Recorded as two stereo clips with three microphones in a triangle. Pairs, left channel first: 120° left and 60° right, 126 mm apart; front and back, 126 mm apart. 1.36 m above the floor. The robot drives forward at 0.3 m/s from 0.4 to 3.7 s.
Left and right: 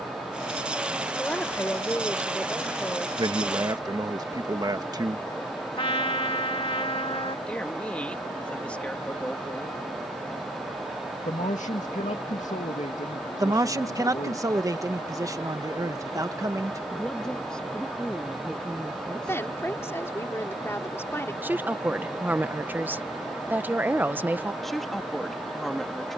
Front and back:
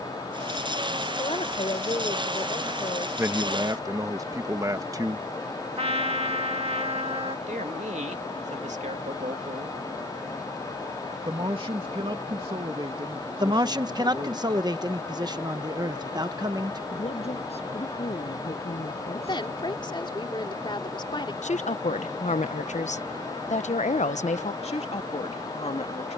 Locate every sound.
1.2 s a woman speaking: 45° left
3.2 s a man speaking: 110° right; by 5.3 s 115° right
5.8 s a trumpet: 150° left
7.5 s a man speaking: 160° right
11.2 s a man speaking: 135° left
13.4 s a man speaking: 120° right
16.9 s a woman speaking: 35° left
19.1 s a woman speaking: 50° left
21.4 s a woman speaking: 15° left
24.6 s a woman speaking: 30° left